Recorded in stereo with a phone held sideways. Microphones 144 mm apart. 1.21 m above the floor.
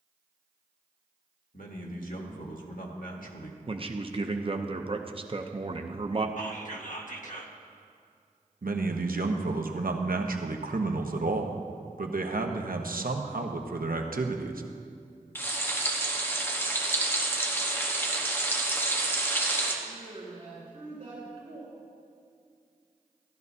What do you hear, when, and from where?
1.5 s a man speaking: 70° left (ahead or behind), 1.4 m
3.7 s a man speaking: 40° right (ahead or behind), 0.6 m
6.4 s whispering: 60° left (ahead or behind), 1.5 m
8.6 s a man speaking: 75° right (ahead or behind), 0.9 m
15.3 s frying: 15° left (ahead or behind), 1.1 m
19.9 s a woman speaking: 60° right (ahead or behind), 2.5 m